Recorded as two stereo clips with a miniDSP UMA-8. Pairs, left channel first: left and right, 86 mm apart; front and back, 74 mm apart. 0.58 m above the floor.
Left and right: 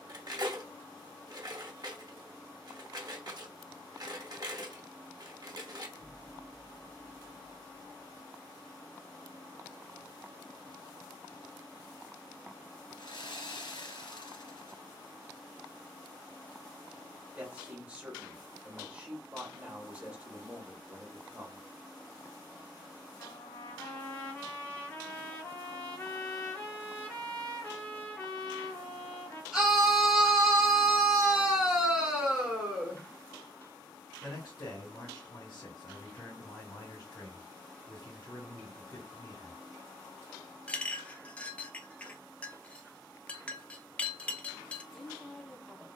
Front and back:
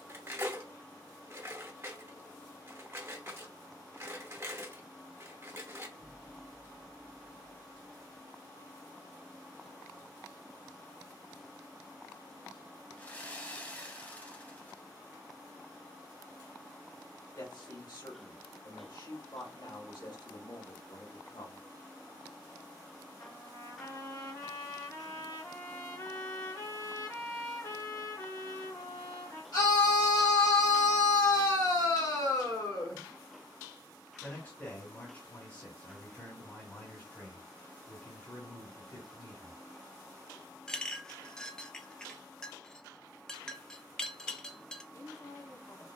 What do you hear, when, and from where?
0.1 s cutlery clinking: 125° right, 0.8 m
6.0 s an explosion: 5° left, 2 m
13.0 s sawing: 65° left, 1.4 m
17.4 s a man speaking: 15° right, 1.9 m
23.2 s a trumpet: 25° left, 1.5 m
29.5 s a scream: 10° right, 1.7 m
34.2 s a man speaking: 55° left, 1.6 m
40.7 s a clink: 60° left, 0.5 m
44.9 s a woman speaking: 5° left, 0.7 m